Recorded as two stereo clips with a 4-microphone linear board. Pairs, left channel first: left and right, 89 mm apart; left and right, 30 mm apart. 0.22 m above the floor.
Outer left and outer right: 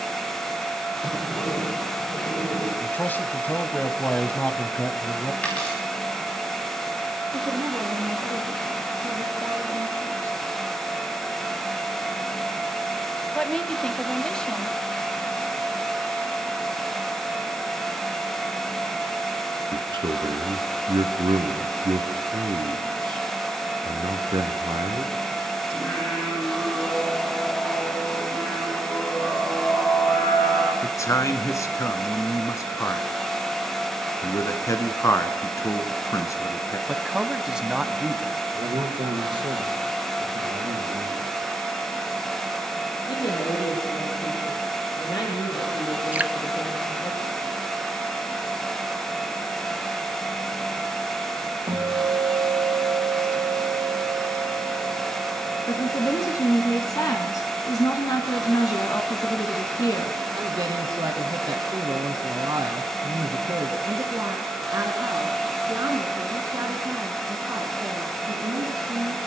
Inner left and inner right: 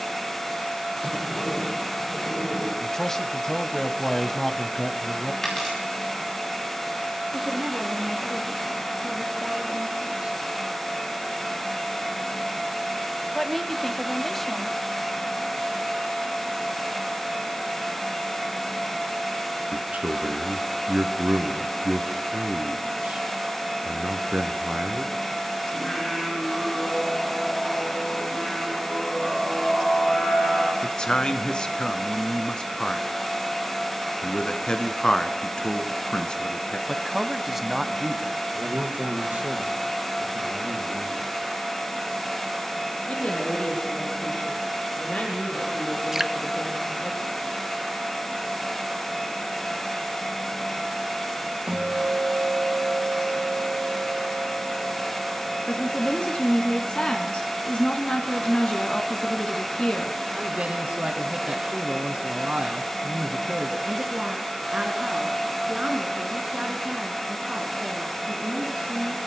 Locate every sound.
1.0 s a sliding door: 45° left (ahead or behind), 8.5 m
2.8 s a man speaking: 20° left (ahead or behind), 1.2 m
5.4 s a dropped coin: 15° left (ahead or behind), 8.5 m
7.3 s a woman speaking: 30° right (ahead or behind), 4 m
13.3 s a woman speaking: 10° left (ahead or behind), 1.0 m
19.7 s a man speaking: 65° right (ahead or behind), 2 m
25.7 s singing: 25° left (ahead or behind), 7 m
30.8 s a man speaking: 35° left (ahead or behind), 1.8 m
36.9 s a man speaking: 10° right (ahead or behind), 1.1 m
38.5 s a man speaking: 70° right (ahead or behind), 3.5 m
43.1 s a woman speaking: 60° left (ahead or behind), 6.5 m
46.1 s dripping: 20° right (ahead or behind), 0.7 m
51.7 s a guitar: 35° right (ahead or behind), 8 m
55.7 s a woman speaking: 40° left (ahead or behind), 1.8 m
60.3 s a man speaking: 50° right (ahead or behind), 2.5 m
63.9 s a woman speaking: 30° right (ahead or behind), 2.5 m
68.3 s a woman speaking: 80° right, 5.5 m